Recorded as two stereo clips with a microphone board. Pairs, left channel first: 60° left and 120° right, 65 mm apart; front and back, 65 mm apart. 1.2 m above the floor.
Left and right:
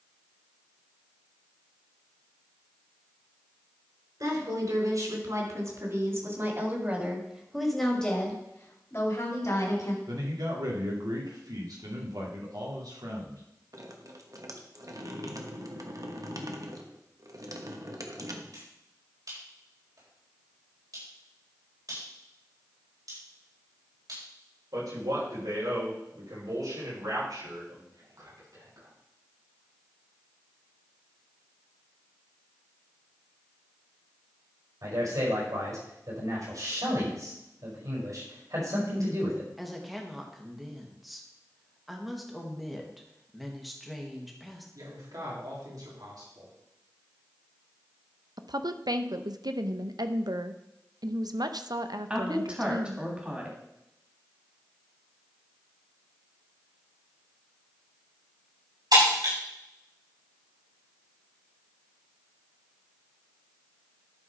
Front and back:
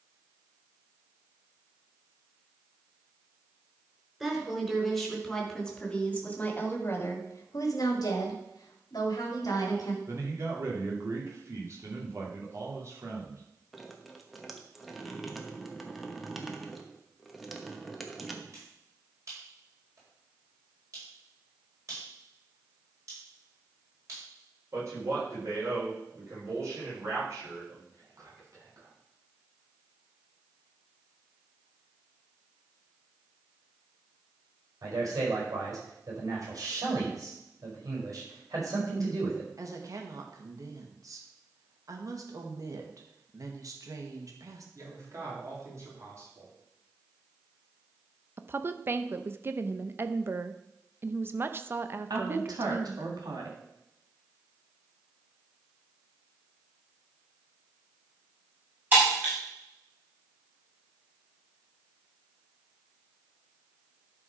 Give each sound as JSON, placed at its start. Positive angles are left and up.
{"t": 4.2, "sound": "a woman speaking", "azimuth_deg": -95, "distance_m": 4.0}
{"t": 10.1, "sound": "a man speaking", "azimuth_deg": -135, "distance_m": 2.5}
{"t": 13.7, "sound": "dripping", "azimuth_deg": -90, "distance_m": 1.2}
{"t": 18.5, "sound": "a finger snap", "azimuth_deg": -135, "distance_m": 5.5}
{"t": 24.7, "sound": "a man speaking", "azimuth_deg": -135, "distance_m": 5.5}
{"t": 27.9, "sound": "whispering", "azimuth_deg": -145, "distance_m": 6.5}
{"t": 34.8, "sound": "a man speaking", "azimuth_deg": -150, "distance_m": 5.0}
{"t": 39.6, "sound": "a woman speaking", "azimuth_deg": 150, "distance_m": 1.8}
{"t": 44.8, "sound": "a man speaking", "azimuth_deg": -135, "distance_m": 3.5}
{"t": 48.4, "sound": "a woman speaking", "azimuth_deg": -125, "distance_m": 0.7}
{"t": 52.1, "sound": "a woman speaking", "azimuth_deg": 165, "distance_m": 2.5}
{"t": 58.9, "sound": "breaking glass", "azimuth_deg": -115, "distance_m": 5.5}